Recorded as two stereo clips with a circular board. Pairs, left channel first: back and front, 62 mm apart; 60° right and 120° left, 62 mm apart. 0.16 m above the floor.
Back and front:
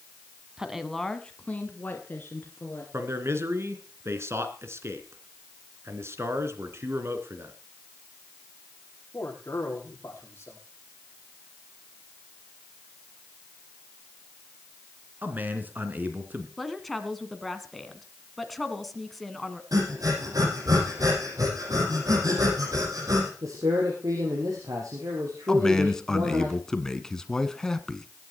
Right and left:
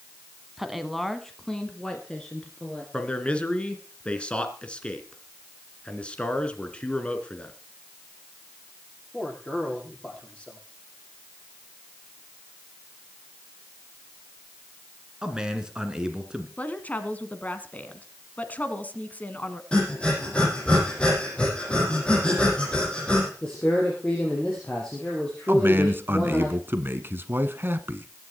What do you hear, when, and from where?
0.6 s a woman speaking: 45° left, 1.1 m; by 2.8 s 130° right, 2.5 m
2.9 s a man speaking: 5° left, 2.5 m
9.1 s a man speaking: 130° right, 7 m
15.2 s a man speaking: 45° left, 2.5 m
16.6 s a woman speaking: 90° right, 1.7 m
19.7 s breathing: 15° left, 5.5 m
23.4 s a man speaking: 15° left, 4.5 m
25.5 s a man speaking: 105° left, 1.3 m